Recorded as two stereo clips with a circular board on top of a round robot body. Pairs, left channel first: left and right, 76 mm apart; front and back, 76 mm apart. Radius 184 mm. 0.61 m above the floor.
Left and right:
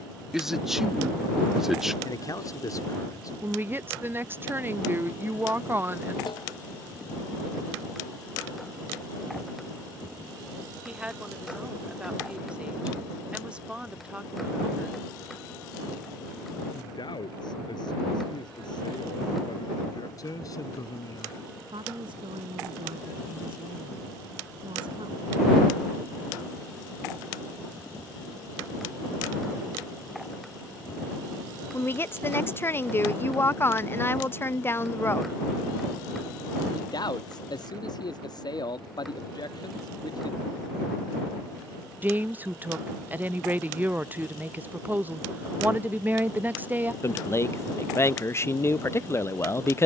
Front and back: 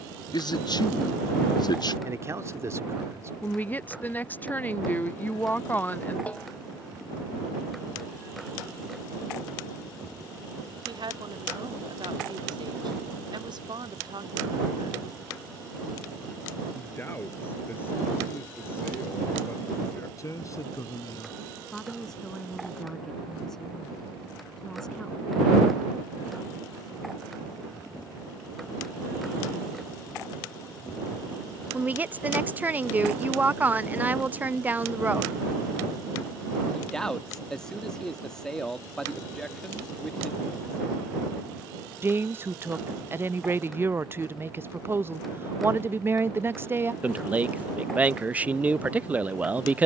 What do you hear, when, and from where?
0.3 s a man speaking: 5° right
2.0 s a man speaking: 130° left
3.4 s a woman speaking: 50° right
6.3 s a snare drum: 75° left
10.8 s a woman speaking: 165° right
16.7 s a man speaking: 65° left
20.2 s a man speaking: 50° left
21.7 s a woman speaking: 80° right
31.7 s a woman speaking: 130° left
36.7 s a man speaking: 85° left
42.0 s a woman speaking: 140° right
47.0 s a man speaking: 120° left